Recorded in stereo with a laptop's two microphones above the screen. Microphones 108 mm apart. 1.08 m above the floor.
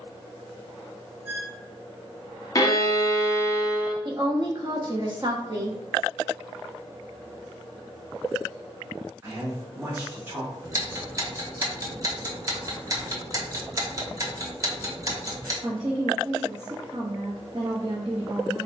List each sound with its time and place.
1.2 s a squeak: 20° right (ahead or behind), 0.6 m
2.5 s a violin: 35° left (ahead or behind), 0.9 m
4.0 s a woman speaking: 40° right (ahead or behind), 0.8 m
9.2 s a man speaking: 20° right (ahead or behind), 1.9 m
10.6 s ticking: 30° right (ahead or behind), 0.7 m
15.6 s a woman speaking: 45° right (ahead or behind), 0.7 m